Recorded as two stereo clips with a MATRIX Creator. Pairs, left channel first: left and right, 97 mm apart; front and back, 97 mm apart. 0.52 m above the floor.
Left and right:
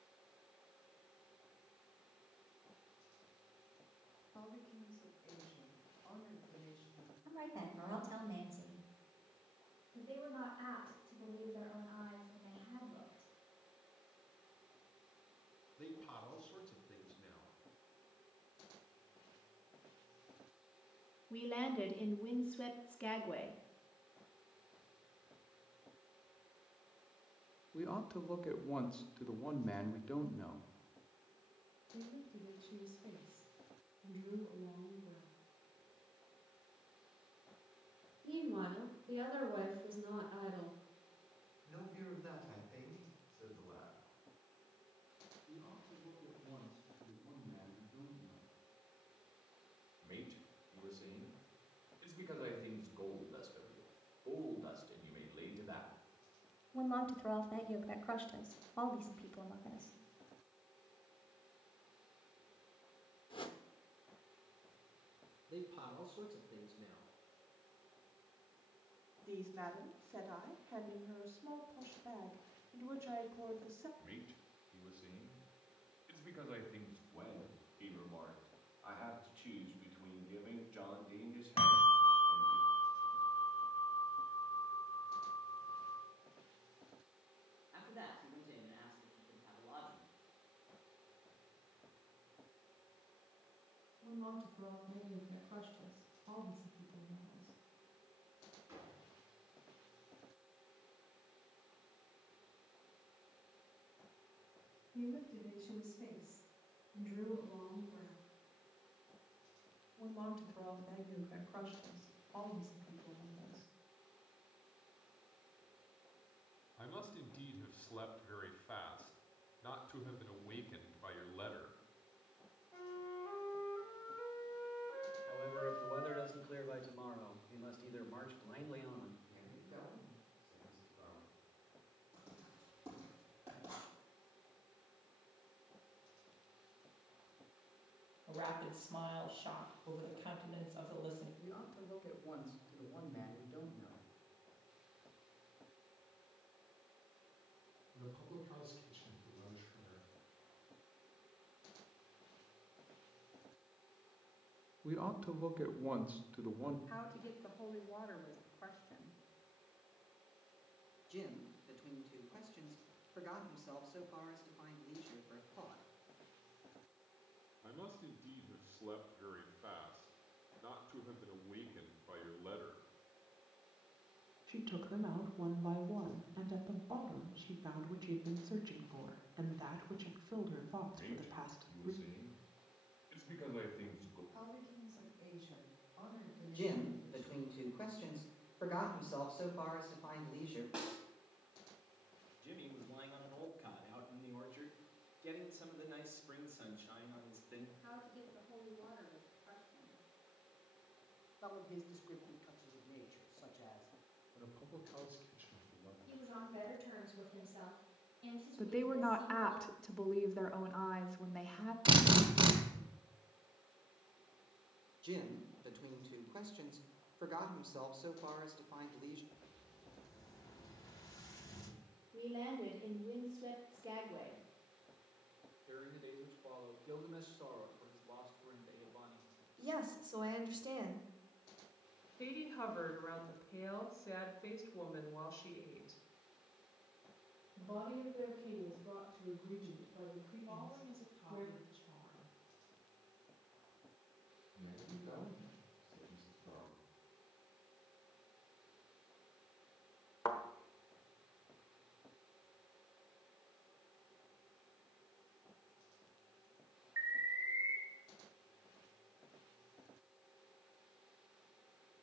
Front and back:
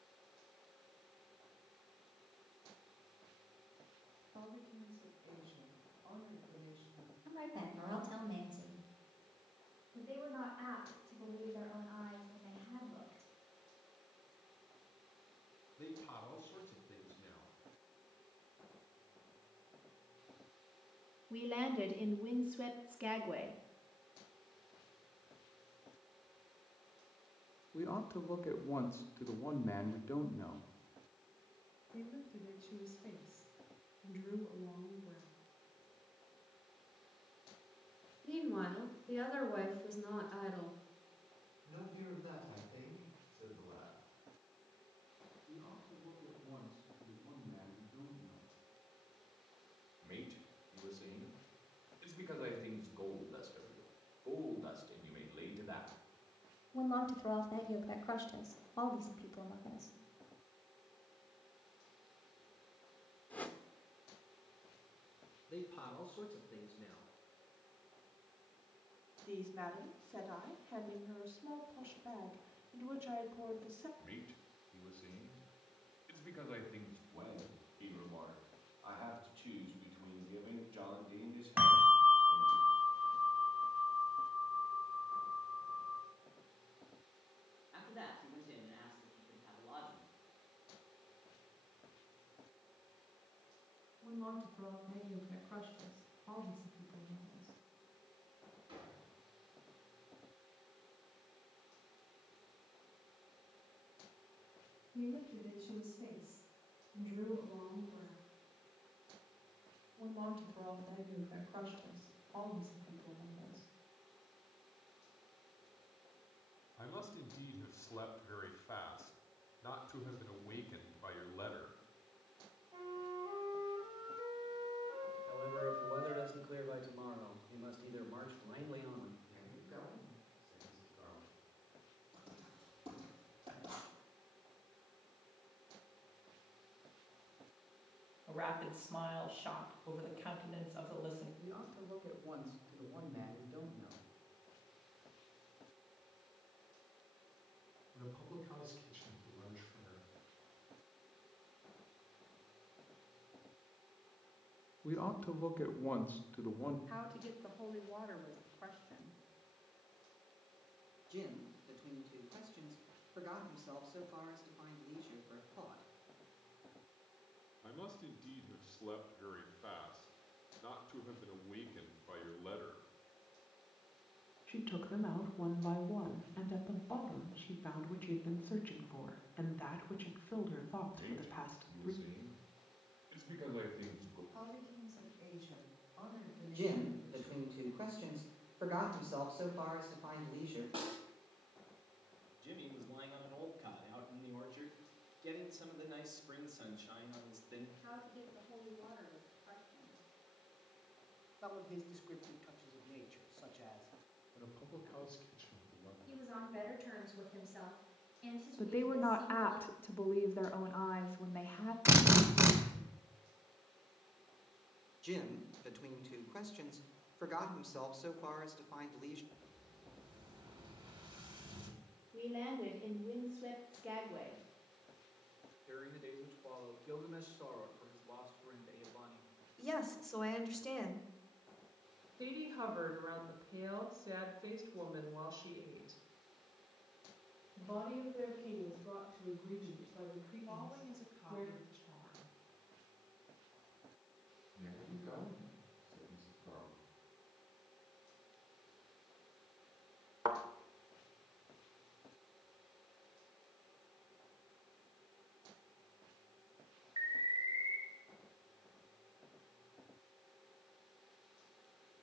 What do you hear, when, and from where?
4.3 s a woman speaking: 170° left, 3 m
7.2 s a woman speaking: 145° right, 2.5 m
9.9 s a woman speaking: 120° right, 3.5 m
15.8 s a man speaking: 25° left, 1.4 m
21.3 s a woman speaking: 135° left, 0.7 m
27.7 s a man speaking: 20° left, 0.7 m
31.9 s a woman speaking: 85° right, 1.8 m
38.2 s a woman speaking: 85° right, 2 m
41.6 s a man speaking: 175° right, 4 m
45.5 s a man speaking: 150° right, 5 m
50.0 s a man speaking: 135° right, 2 m
56.7 s a woman speaking: 30° left, 0.8 m
63.3 s a whoosh: 75° left, 0.5 m
65.5 s a man speaking: 70° right, 1.3 m
69.3 s a woman speaking: 135° right, 1.4 m
74.0 s a man speaking: 40° right, 1.1 m
77.1 s a man speaking: 170° right, 2.5 m
81.6 s a bell: 110° left, 0.9 m
87.7 s a man speaking: 120° right, 1.4 m
94.0 s a woman speaking: 105° right, 3.5 m
98.7 s a gunshot: 155° right, 3 m
104.9 s a woman speaking: 175° left, 3 m
110.0 s a woman speaking: 175° right, 2.5 m
116.8 s a man speaking: 30° left, 1.0 m
122.7 s a flute: 160° left, 1.6 m
125.3 s a man speaking: 165° left, 1.9 m
129.2 s a man speaking: 120° right, 4.5 m
132.1 s writing: 155° right, 4.5 m
138.3 s a woman speaking: 105° right, 2.5 m
141.4 s a man speaking: 145° left, 1.4 m
147.9 s a man speaking: 105° right, 4.5 m
154.8 s a man speaking: 40° right, 0.7 m
156.9 s a woman speaking: 100° left, 1.3 m
161.1 s a man speaking: straight behind, 1.0 m
167.6 s a man speaking: 65° right, 0.8 m
174.5 s a woman speaking: 65° right, 1.1 m
180.9 s a man speaking: 150° left, 2.5 m
184.3 s a woman speaking: 130° right, 3 m
186.5 s a man speaking: 160° left, 1.5 m
190.7 s a snare drum: 170° right, 1.8 m
192.4 s a man speaking: 150° right, 1.5 m
197.8 s a woman speaking: 155° right, 4.5 m
201.4 s a man speaking: 85° left, 0.9 m
204.3 s a man speaking: 50° right, 1.0 m
206.1 s a woman speaking: 95° right, 3.5 m
208.6 s a woman speaking: 20° left, 0.7 m
211.8 s a drill: 120° right, 0.6 m
215.0 s a man speaking: 90° right, 1.0 m
219.3 s an explosion: 140° left, 0.9 m
222.1 s a woman speaking: 120° right, 1.1 m
225.7 s a man speaking: 110° right, 1.6 m
229.6 s a woman speaking: 85° right, 1.1 m
232.2 s a woman speaking: 145° left, 1.9 m
237.6 s a woman speaking: 100° right, 1.8 m
240.5 s a woman speaking: 95° right, 3 m
244.6 s a man speaking: 110° right, 3 m
250.2 s a thud: 135° left, 0.9 m
257.0 s an alarm: 150° right, 1.4 m